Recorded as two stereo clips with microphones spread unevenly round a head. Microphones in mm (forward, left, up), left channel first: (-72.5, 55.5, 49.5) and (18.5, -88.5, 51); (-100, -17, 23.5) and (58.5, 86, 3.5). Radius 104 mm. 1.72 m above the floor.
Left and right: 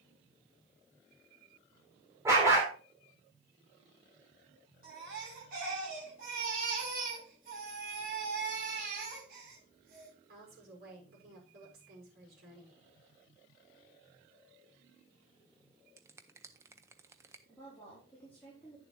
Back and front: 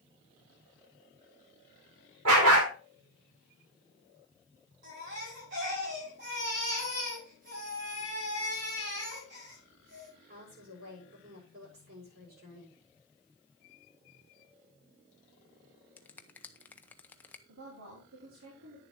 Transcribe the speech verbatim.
Alice was away, looking up Philip's things for his journey. Above all, we can strengthen the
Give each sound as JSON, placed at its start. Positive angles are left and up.
{"t": 2.2, "sound": "a dog barking", "azimuth_deg": 20, "distance_m": 2.5}
{"t": 4.8, "sound": "a baby crying", "azimuth_deg": -10, "distance_m": 6.5}
{"t": 10.3, "sound": "a woman speaking", "azimuth_deg": -15, "distance_m": 6.5}
{"t": 16.0, "sound": "a finger snap", "azimuth_deg": -105, "distance_m": 0.6}
{"t": 17.5, "sound": "a woman speaking", "azimuth_deg": 40, "distance_m": 3.5}